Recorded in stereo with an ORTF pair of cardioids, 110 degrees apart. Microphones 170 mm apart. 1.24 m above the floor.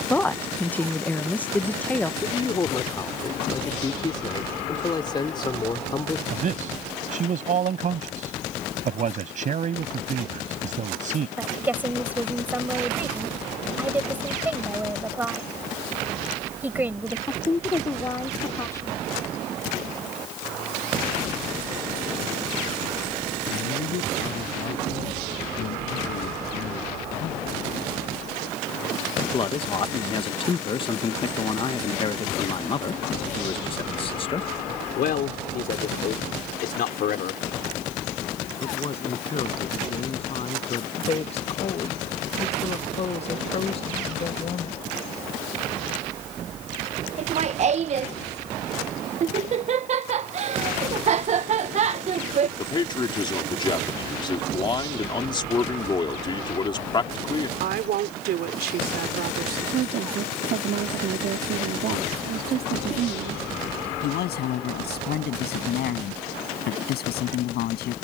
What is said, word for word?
But, continued Aramis, did the chaos... Can you hold my coffee? I can keep you safe until I send some more humble... This, she was all unconscious, but was as chary with her favors as though it seemed. But guessing this was in some way a dream, I did the same thing by way of reply. He grinned with a... I think it is a wise precaution. Blood is hot, and he has a temper, something like the one I have inherited from my mother, who was Giuseppe's sister. Well, he said this boat, it's not forever. It was imperative that James I could bake cold, until of clothes are frozen to get warm. It's my anus! that's, a, that's a quick... The patriotism of the Japanese is blind and unswerving loyalty to what is practically... I won't do it, she said rather simply. He was, however, a splendid disciplinarian, but this was something the volunteer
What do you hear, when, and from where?
0.1 s a woman speaking: 10° left
2.2 s a man speaking: 25° left
6.3 s a man speaking: 45° right
11.4 s a woman speaking: 10° right
17.3 s a woman speaking: 20° left
23.5 s a man speaking: 65° left
29.2 s a man speaking: 30° left
35.0 s a man speaking: 60° left
38.6 s a man speaking: 35° left
41.0 s a woman speaking: 35° left
47.2 s laughter: 45° right
52.6 s a man speaking: 25° left
57.6 s a woman speaking: 65° right
59.7 s a woman speaking: 60° right
64.0 s a man speaking: 70° left